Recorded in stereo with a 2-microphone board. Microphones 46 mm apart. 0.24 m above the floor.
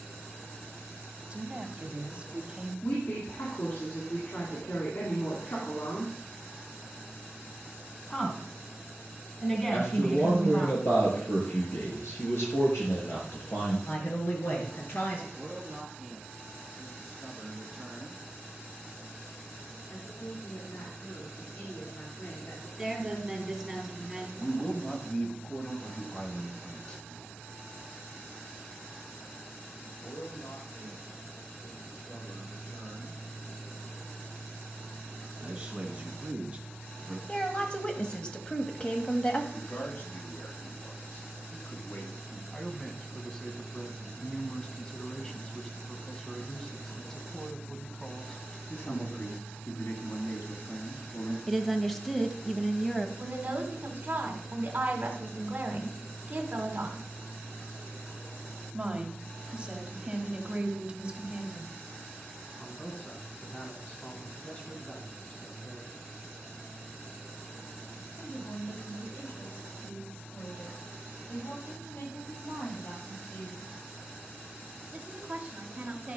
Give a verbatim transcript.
Soon after this, we came. We beat pack horses if we tried to carry any more truck around. Huh. And again, After he wandering about for a few days, he was fortunate enough to find. I could only wait and try to. World Not Incorporated. Discover return. I suppose we have not heard from any of my friends that there are those men dismounting behind. We will not leave a corner of the island unexplored. World Not Incorporated. Discover return. As slay as you please. There are lots of witnesses to prove it came from them. The guards knew where he was. He could wait. I omit, for the sake of brevity, the numerous considerations which the professor adduces in support of what he calls this humble priest. You predict one day to a friend, woman. It is understood, even in Europe. When the nose becomes dry, when the eye restless and glaring, give belladonna. Mine, he said, handing it gravely to his companion. On both sides, the battle was fought with desperate valor. Everyone doesn't really interest these voyages. We hope to make his mind about his baby. This is a question I cannot say.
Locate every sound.
1.3 s a woman speaking: 25° right (ahead or behind), 1.0 m
2.8 s a woman speaking: 60° left (ahead or behind), 2.5 m
8.1 s a woman speaking: 15° left (ahead or behind), 2.5 m
9.7 s a man speaking: 65° left (ahead or behind), 4 m
13.9 s a man speaking: 55° left (ahead or behind), 3.5 m
15.3 s a man speaking: 10° right (ahead or behind), 2.5 m
19.9 s a woman speaking: 70° left (ahead or behind), 5 m
22.8 s a woman speaking: centre (ahead or behind), 4 m
24.4 s a man speaking: 25° left (ahead or behind), 1.7 m
30.0 s a man speaking: 75° left (ahead or behind), 7 m
35.4 s a man speaking: 20° right (ahead or behind), 1.8 m
37.3 s a woman speaking: 20° left (ahead or behind), 1.2 m
39.5 s a man speaking: 50° left (ahead or behind), 1.9 m
42.5 s a man speaking: 15° left (ahead or behind), 1.4 m
48.7 s a man speaking: 50° left (ahead or behind), 2 m
51.5 s a woman speaking: 5° left (ahead or behind), 1.1 m
53.2 s a woman speaking: 35° right (ahead or behind), 1.8 m
58.7 s a woman speaking: 20° right (ahead or behind), 1.4 m
62.6 s a man speaking: 30° left (ahead or behind), 2.5 m
68.2 s a woman speaking: 65° left (ahead or behind), 6.5 m
74.9 s a woman speaking: 25° right (ahead or behind), 1.5 m